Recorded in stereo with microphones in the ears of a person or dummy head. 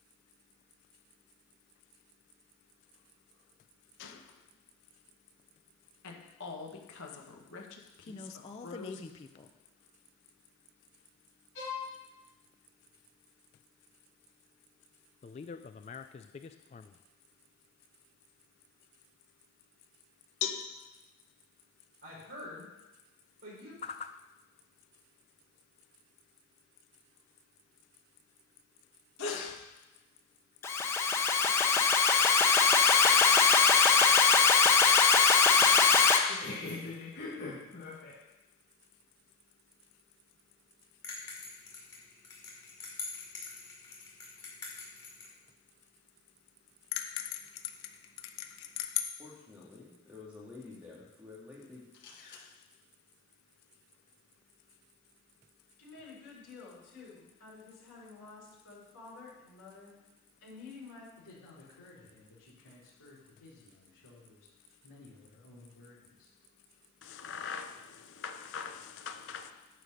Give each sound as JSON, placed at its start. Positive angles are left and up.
{"t": 4.0, "sound": "a gunshot", "side_deg": 70, "distance_m": 0.9}
{"t": 6.0, "sound": "a woman speaking", "side_deg": 60, "distance_m": 1.5}
{"t": 8.1, "sound": "a woman speaking", "side_deg": 30, "distance_m": 0.8}
{"t": 11.6, "sound": "a violin", "side_deg": 75, "distance_m": 3.5}
{"t": 15.2, "sound": "a man speaking", "side_deg": 30, "distance_m": 0.5}
{"t": 20.4, "sound": "a cowbell", "side_deg": 70, "distance_m": 1.1}
{"t": 22.0, "sound": "a woman speaking", "side_deg": -45, "distance_m": 4.5}
{"t": 23.8, "sound": "a whoosh", "side_deg": 25, "distance_m": 0.5}
{"t": 29.2, "sound": "a sneeze", "side_deg": 75, "distance_m": 1.9}
{"t": 30.6, "sound": "an alarm", "side_deg": 15, "distance_m": 0.9}
{"t": 36.3, "sound": "laughter", "side_deg": 45, "distance_m": 1.9}
{"t": 41.0, "sound": "a bell", "side_deg": 15, "distance_m": 2.0}
{"t": 46.9, "sound": "a bell", "side_deg": 85, "distance_m": 1.1}
{"t": 49.2, "sound": "a man speaking", "side_deg": -10, "distance_m": 2.5}
{"t": 51.9, "sound": "a camera shutter", "side_deg": 70, "distance_m": 3.0}
{"t": 55.8, "sound": "a woman speaking", "side_deg": 75, "distance_m": 4.5}
{"t": 61.2, "sound": "a man speaking", "side_deg": 85, "distance_m": 2.5}
{"t": 67.0, "sound": "a crack", "side_deg": 50, "distance_m": 0.7}